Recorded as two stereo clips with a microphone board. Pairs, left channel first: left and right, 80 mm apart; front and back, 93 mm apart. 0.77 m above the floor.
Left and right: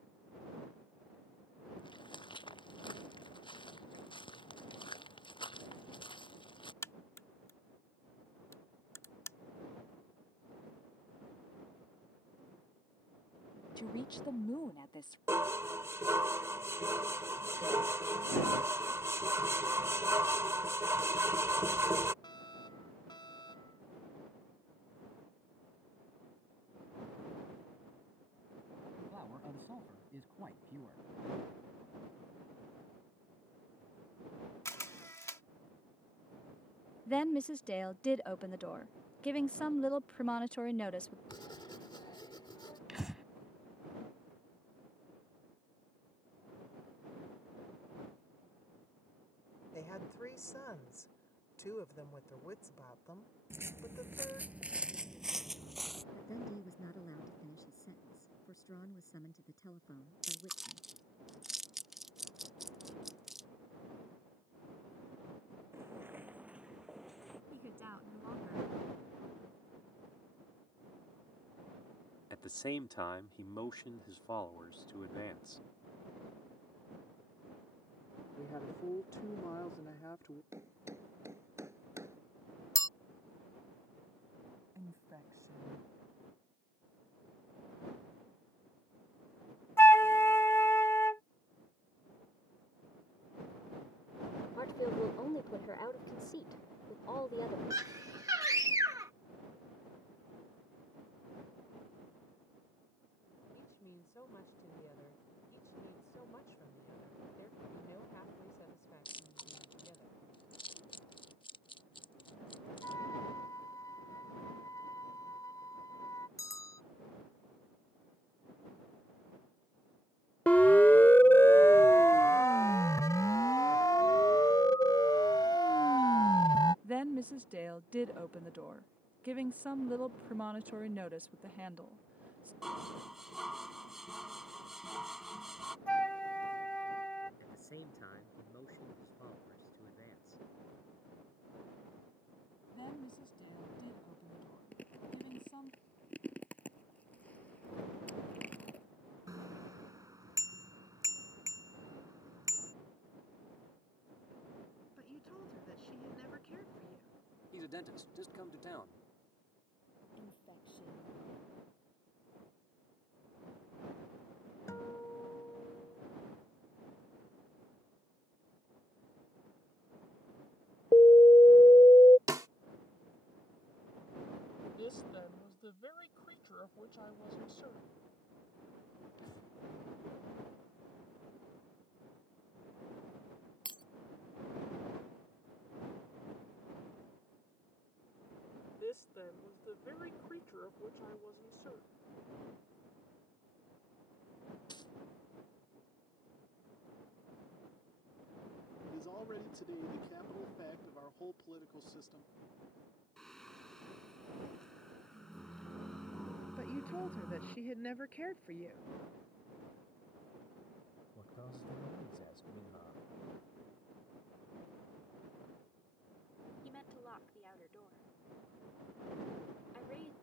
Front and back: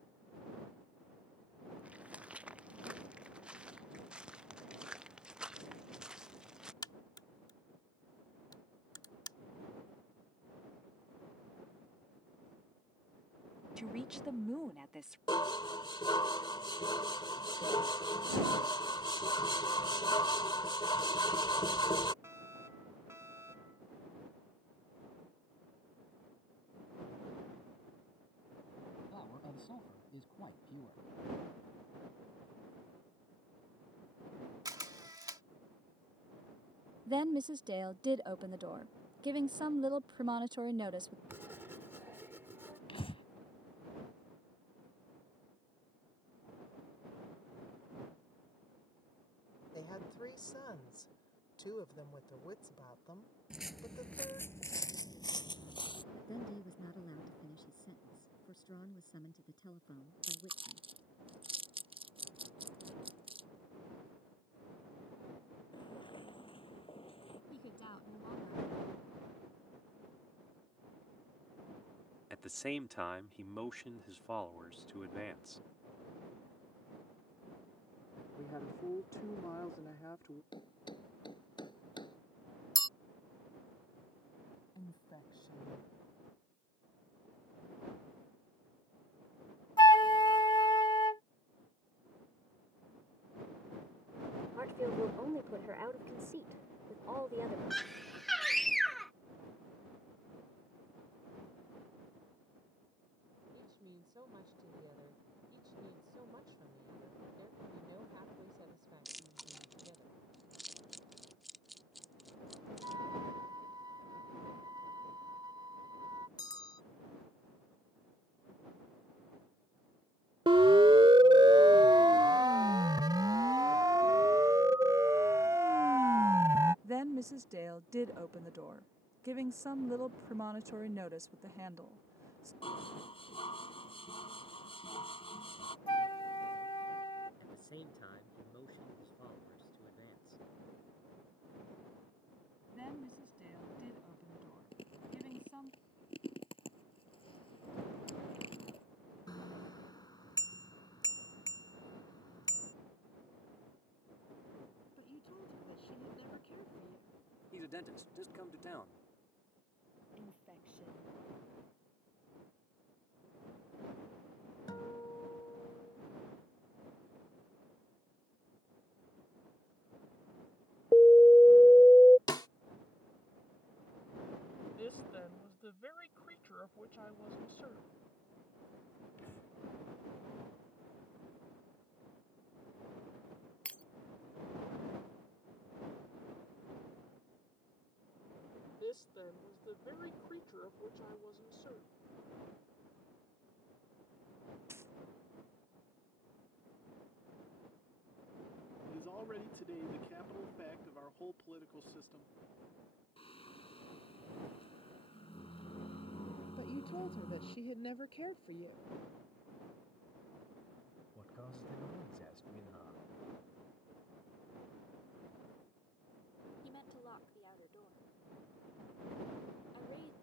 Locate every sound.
1.8 s footsteps: 105° left; by 6.7 s 95° left
6.8 s a crack: 40° left
13.8 s a woman speaking: 95° left
15.3 s dishes clattering: 35° right
22.2 s a fire alarm: 120° left
29.1 s a man speaking: 25° right
34.6 s a camera shutter: 140° left
37.1 s a woman speaking: 165° left
41.3 s writing: 115° left
42.9 s breathing: 5° right
49.7 s a woman speaking: 35° left
53.5 s footsteps: 105° right; by 56.0 s straight ahead
56.1 s a woman speaking: 45° left
60.2 s chewing: 175° right
65.7 s footsteps: 35° right; by 67.4 s straight ahead
67.5 s a woman speaking: 25° right
72.3 s a man speaking: 90° left
78.4 s a woman speaking: 50° left
80.5 s a thud: 35° right
82.8 s a bell: 40° left
84.8 s a woman speaking: 40° right
89.8 s a flute: 30° left
94.6 s a woman speaking: 120° left
97.7 s a scream: 85° right
103.5 s a woman speaking: 140° left
109.0 s chewing: 90° left
112.8 s a trumpet: 135° left
116.4 s a bell: 45° left
120.5 s a siren: 165° left; by 126.7 s 115° left
126.8 s a woman speaking: 150° right
132.6 s dishes clattering: 5° right
135.9 s a flute: 15° left
137.4 s a man speaking: 40° left
142.7 s a woman speaking: 105° left
144.7 s chewing: 20° left
149.3 s a bicycle bell: 45° right
155.0 s a woman speaking: 10° left
157.5 s a man speaking: 55° left
160.2 s a woman speaking: 105° left
164.7 s a guitar: 40° left
170.9 s an alarm: 65° left
172.3 s a snare drum: 45° right
174.8 s a woman speaking: 75° left
179.2 s breathing: 65° left
183.7 s breaking glass: 75° left
188.8 s a woman speaking: 35° left
194.7 s a dropped coin: 120° left
198.9 s a man speaking: 70° left
203.2 s singing: 5° left
206.6 s a woman speaking: 15° left
211.2 s a man speaking: 80° left
216.6 s a woman speaking: 15° left